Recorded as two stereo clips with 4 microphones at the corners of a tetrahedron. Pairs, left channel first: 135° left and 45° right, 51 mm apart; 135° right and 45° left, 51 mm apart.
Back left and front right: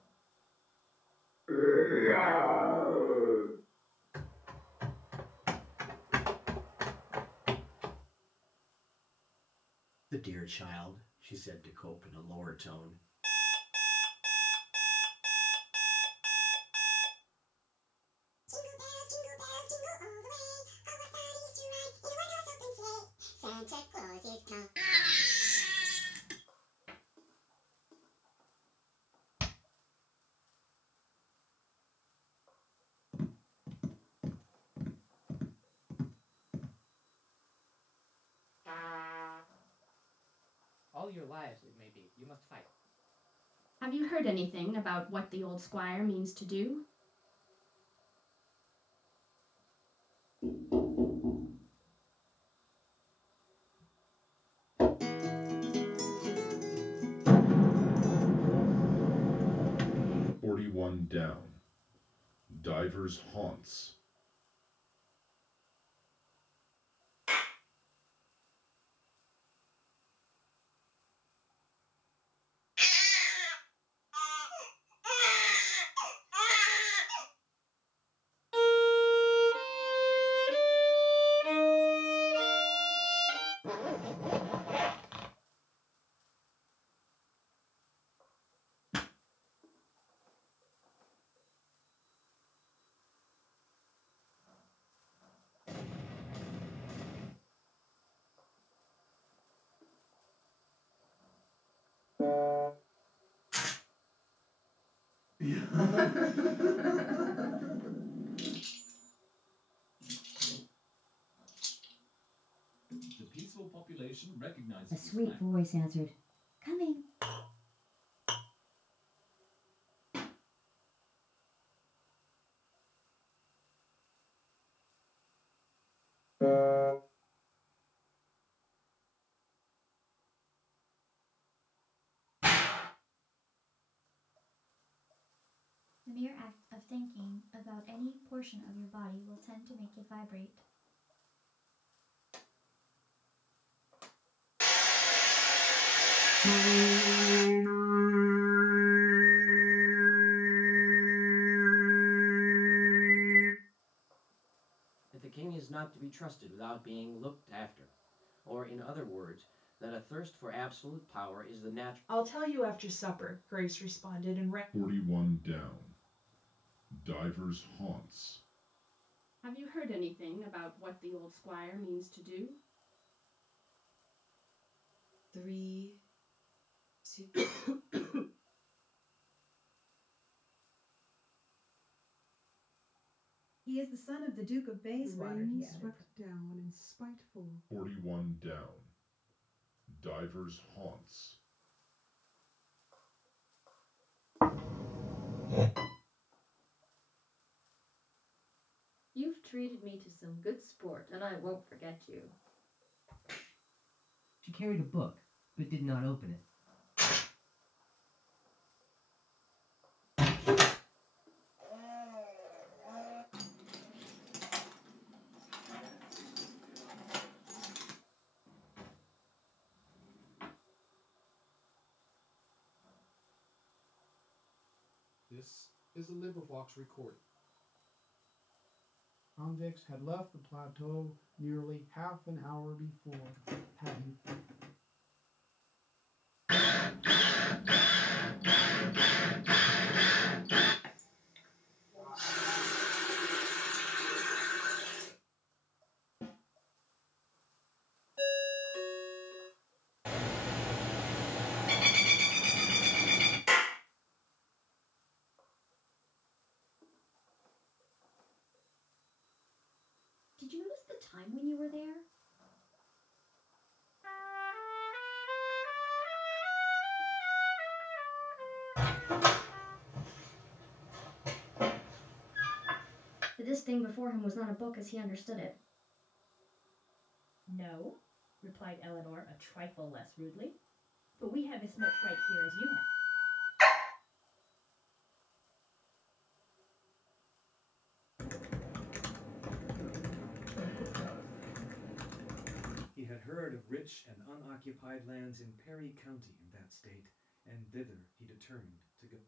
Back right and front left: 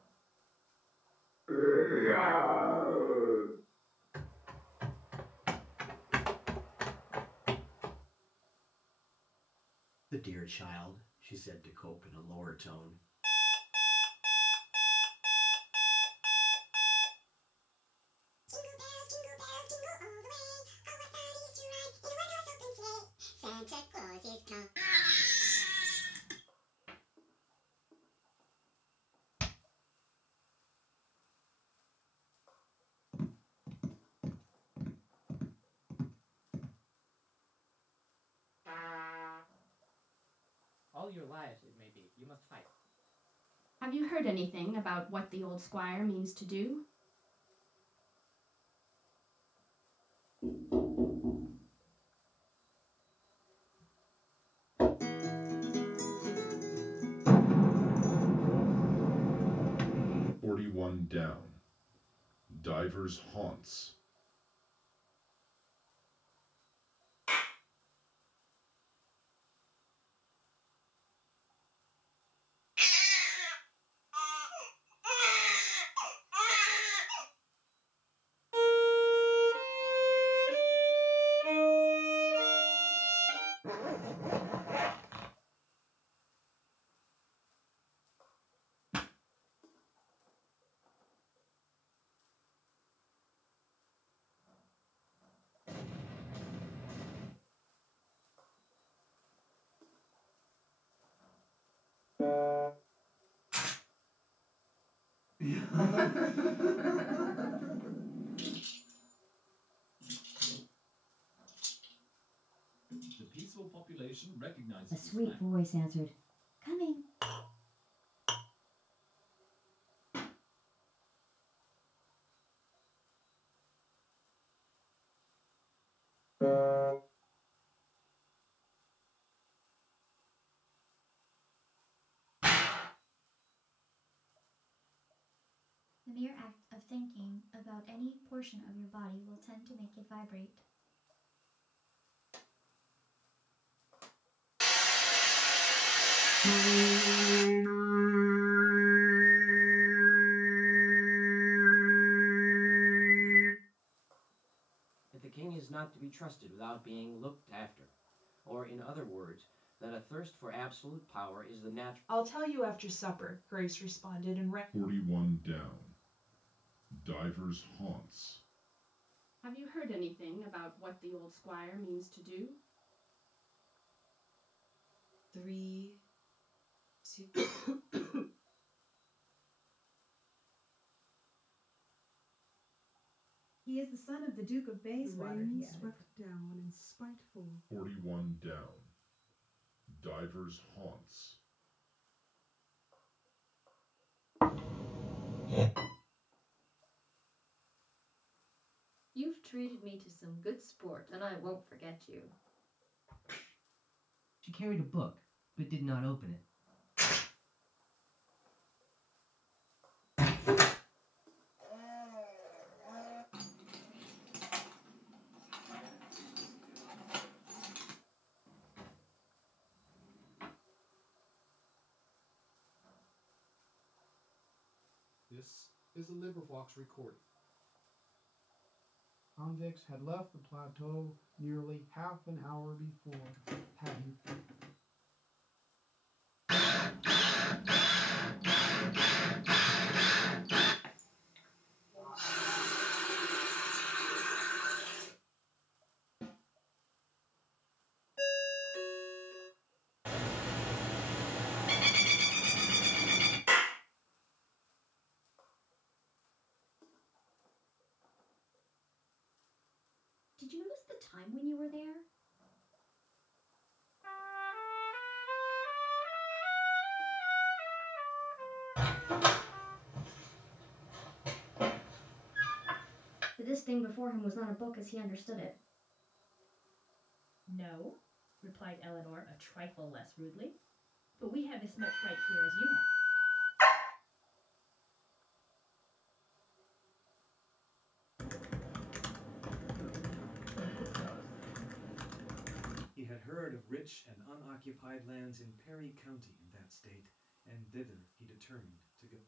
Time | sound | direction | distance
1.5 | a scream | 110° left | 1.1 m
4.1 | running footsteps | straight ahead | 1.5 m
10.1 | a man speaking | 105° right | 1.8 m
13.2 | an alarm clock | 170° right | 0.8 m
18.5 | singing | 135° left | 1.1 m
24.8 | a baby crying | 20° left | 0.6 m
26.9 | a cupboard door | 20° left | 2 m
29.4 | hammering | 80° right | 1.4 m
33.1 | tapping | 95° right | 0.9 m
38.6 | a trumpet | 70° left | 1.8 m
40.9 | a man speaking | 35° left | 1.7 m
43.8 | a woman speaking | 60° left | 1.1 m
50.4 | knocking | 170° right | 1.2 m
55.0 | a guitar | 120° right | 0.7 m
57.3 | a door slam | 160° right | 0.8 m
60.4 | a man speaking | 160° left | 1.3 m
67.3 | a clap | 90° right | 1.5 m
72.8 | a baby crying | 70° left | 1.3 m
78.5 | a violin | 45° left | 0.6 m
83.6 | a zipper | 20° left | 0.6 m
88.9 | a pop | 20° left | 0.5 m
95.7 | an explosion | 55° left | 1.8 m
102.2 | a piano | 60° right | 0.7 m
103.5 | tearing paper | 50° left | 0.7 m
105.4 | laughter | 110° right | 1.1 m
108.4 | keys jangling | 55° left | 1.4 m
113.2 | a man speaking | 85° left | 2 m
114.9 | a woman speaking | 85° right | 2 m
117.2 | a clink | 40° right | 0.9 m
120.1 | a pop | 110° right | 1.3 m
126.4 | a piano | 175° right | 1.1 m
132.4 | a gunshot | 5° right | 2.5 m
136.1 | a woman speaking | 40° right | 1.6 m
142.3 | a drawer | 15° left | 1.6 m
144.6 | hammering | 140° left | 1.5 m
146.4 | singing | 35° right | 0.8 m
155.1 | a man speaking | 155° right | 1.1 m
162.1 | a woman speaking | 175° left | 1.3 m
164.7 | a man speaking | 5° right | 2.5 m
169.4 | a woman speaking | 30° right | 2.0 m
175.3 | a woman speaking | 20° right | 1.7 m
177.3 | a cough | 70° right | 1.9 m
183.7 | a woman speaking | 135° right | 1.3 m
185.0 | a woman speaking | 95° right | 1.8 m
187.7 | a man speaking | 70° left | 2 m
194.4 | snoring | 55° right | 0.7 m
195.8 | a piano | 50° left | 1.9 m
199.2 | a woman speaking | 150° left | 1.3 m
203.1 | a crack | 140° right | 0.9 m
204.4 | a man speaking | 160° left | 2.0 m
207.0 | tearing paper | straight behind | 0.9 m
210.2 | a dog barking | 135° right | 0.6 m
211.6 | a blender | 90° right | 1.4 m
213.3 | keys jangling | 20° left | 0.9 m
218.5 | a drawer | 90° left | 1.7 m
225.3 | a man speaking | 80° left | 2 m
229.4 | a man speaking | 80° left | 1.2 m
233.1 | a rattle | 25° right | 0.8 m
236.5 | a drill | 135° left | 0.6 m
240.8 | a running tap | 175° right | 0.9 m
246.2 | a snare drum | 155° left | 1.2 m
248.2 | a ringtone | 85° right | 1.5 m
250.1 | a bird | 15° left | 1.9 m
253.5 | a clap | 35° left | 1.6 m
260.4 | a woman speaking | 45° right | 1.4 m
264.0 | a trumpet | 155° right | 0.6 m
268.8 | a dog barking | 5° right | 1.6 m
273.4 | a woman speaking | 135° right | 1.5 m
277.5 | a woman speaking | 140° left | 1.6 m
281.8 | a flute | 140° left | 1.5 m
283.6 | a dog barking | 140° right | 0.5 m
288.2 | typing on a keyboard | 170° left | 0.5 m
293.0 | a man speaking | 160° left | 1.3 m